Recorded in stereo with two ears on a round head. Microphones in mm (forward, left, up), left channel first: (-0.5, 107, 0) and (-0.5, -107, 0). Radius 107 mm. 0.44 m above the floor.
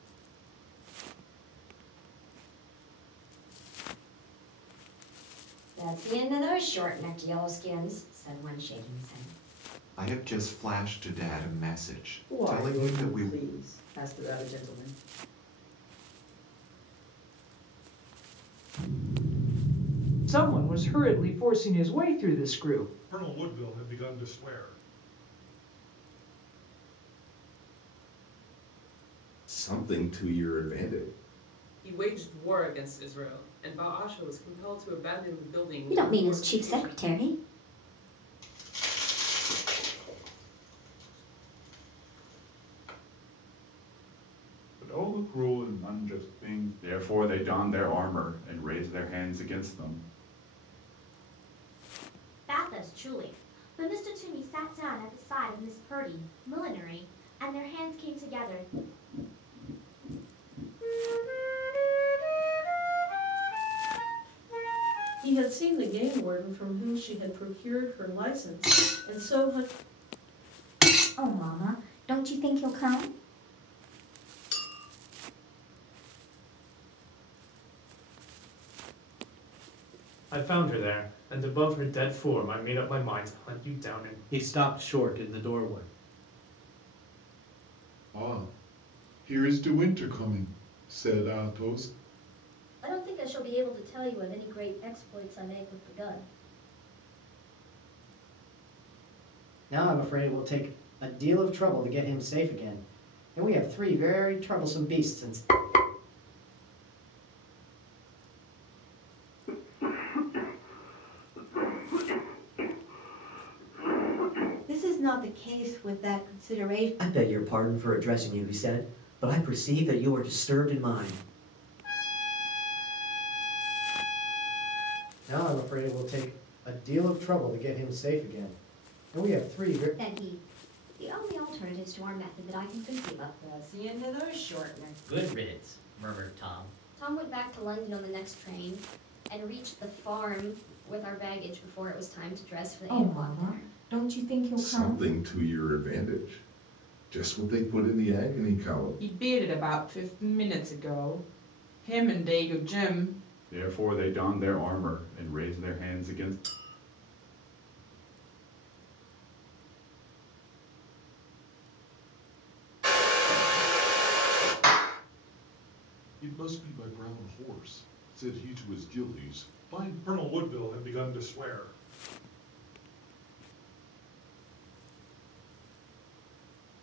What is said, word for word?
That's the end of those short-necked Yellowskins, said one, shaking his head. I have just flashed to Dad a message. Who are telling you, him that we... please? Asked the other gentleman. Someone was hurriedly forcing his way through this group. Colonel Woodville had begun to swear. Something to your advantage. He waged war against Israel, and Baasha was compelled to abandon the building. You don't mean his chief secretary? But all the cruel and unjust things, therefore they donned their armor and raised their hands against them. Bathos, truly. But Mister Toomey sat down at the side of Miss Purdy, millinery, and their hands came together. He had seen the game warden from whom she had procured her license, and so had... Oh, Mama, don't you think he'll come? I found her there, and above her dead form I made up my mind to hunt you down and... He stopped short in the doorway. Ah, here is the winter coming, said Athos. I don't think I shall be able to tell you of any great exploits I make with the gun. Now I'm afraid it will take a deal of trouble to get him safe again. And we have three very troublesome beasts since... This is not the case with that consideration. I beg your pardon for addressing you, he said, but I perceive that you are disturbed in mind. Now I'm afraid it will take a deal of trouble to get him safe again. And we have three very... Then he... The only alternatives to our method that I can conceive of. That's the end of those short-necks. Good riddance, murmured Tom. Tom went back to London on the next train and reached the farm with our baggage before it was time to dress for the eight o'clock dinner. Don't you think he'll come? Something to your advantage. Just what they put in the agony column. He beat it about fifteen minutes ago. Him and Dago Jim. Therefore they donned their armor and raised their hands against... It must be my brown horse, said he to his gillies. Fine. Colonel Woodville had begun to swear.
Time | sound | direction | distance
5.8 | a woman speaking | 60° right (ahead or behind) | 1.7 m
10.0 | a man speaking | 5° left (ahead or behind) | 1.0 m
12.3 | a man speaking | 25° left (ahead or behind) | 0.9 m
18.8 | breathing | 15° right (ahead or behind) | 1.8 m
20.3 | a woman speaking | 5° left (ahead or behind) | 0.8 m
23.1 | a man speaking | 40° left (ahead or behind) | 1.3 m
29.5 | a man speaking | 25° left (ahead or behind) | 0.9 m
31.8 | a woman speaking | 45° left (ahead or behind) | 1.1 m
35.9 | a woman speaking | 15° right (ahead or behind) | 0.9 m
38.4 | a crack | 15° left (ahead or behind) | 1.4 m
44.8 | a man speaking | 20° right (ahead or behind) | 1.9 m
46.8 | a man speaking | 10° right (ahead or behind) | 1.3 m
52.5 | a woman speaking | 5° right (ahead or behind) | 1.0 m
58.7 | tapping | 70° right (ahead or behind) | 1.1 m
60.8 | a flute | 10° left (ahead or behind) | 0.7 m
65.2 | a woman speaking | 20° right (ahead or behind) | 1.6 m
68.6 | dishes clattering | centre (ahead or behind) | 0.5 m
71.2 | a woman speaking | centre (ahead or behind) | 1.0 m
74.5 | a clink | 50° left (ahead or behind) | 1.2 m
80.3 | a man speaking | 15° left (ahead or behind) | 0.9 m
84.3 | a man speaking | 10° right (ahead or behind) | 0.8 m
88.1 | a man speaking | 45° right (ahead or behind) | 1.0 m
92.8 | a woman speaking | 20° right (ahead or behind) | 1.4 m
99.7 | a man speaking | 25° right (ahead or behind) | 1.0 m
105.5 | frying | 30° left (ahead or behind) | 0.7 m
109.5 | a cough | 25° left (ahead or behind) | 0.8 m
114.7 | a woman speaking | 30° right (ahead or behind) | 1.2 m
117.0 | a man speaking | 20° right (ahead or behind) | 1.3 m
121.8 | a trumpet | 55° left (ahead or behind) | 0.5 m
125.3 | a man speaking | 15° left (ahead or behind) | 1.4 m
130.0 | a woman speaking | 30° right (ahead or behind) | 1.3 m
133.4 | a woman speaking | 60° right (ahead or behind) | 1.9 m
135.1 | a man speaking | 50° right (ahead or behind) | 1.5 m
137.0 | a woman speaking | 10° left (ahead or behind) | 1.0 m
142.9 | a woman speaking | 55° right (ahead or behind) | 2 m
144.6 | a man speaking | 45° right (ahead or behind) | 1.9 m
149.0 | a woman speaking | centre (ahead or behind) | 0.8 m
153.5 | a man speaking | 10° right (ahead or behind) | 0.7 m
156.4 | a clink | 50° right (ahead or behind) | 1.5 m
162.8 | a hair dryer | 20° right (ahead or behind) | 1.5 m
164.6 | a clap | 40° right (ahead or behind) | 1.7 m
166.2 | a man speaking | 5° left (ahead or behind) | 0.8 m
170.1 | a man speaking | 15° right (ahead or behind) | 1.6 m